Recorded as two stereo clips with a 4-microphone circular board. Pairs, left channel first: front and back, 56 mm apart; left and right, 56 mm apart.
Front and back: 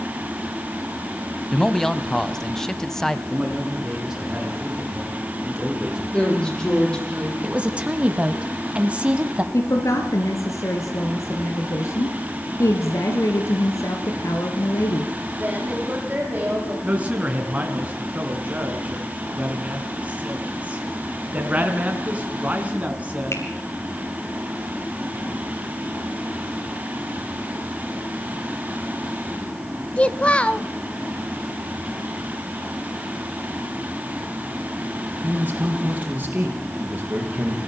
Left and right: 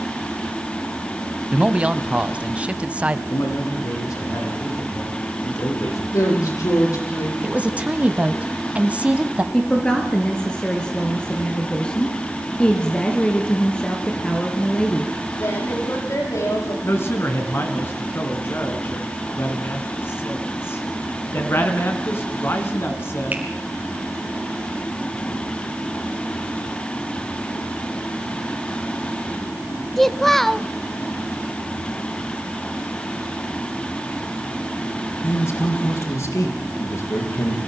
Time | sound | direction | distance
1.5 | a man speaking | 70° right | 1.0 m
3.3 | a man speaking | 100° left | 9.5 m
6.1 | a woman speaking | 75° left | 9.5 m
7.4 | a woman speaking | 135° right | 1.2 m
9.5 | a woman speaking | 15° left | 3 m
15.4 | a woman speaking | 115° left | 9 m
16.8 | a man speaking | 120° left | 2.5 m
23.3 | a finger snap | 30° right | 5 m
30.0 | a child speaking | 15° left | 0.9 m
35.2 | a man speaking | 120° left | 6.5 m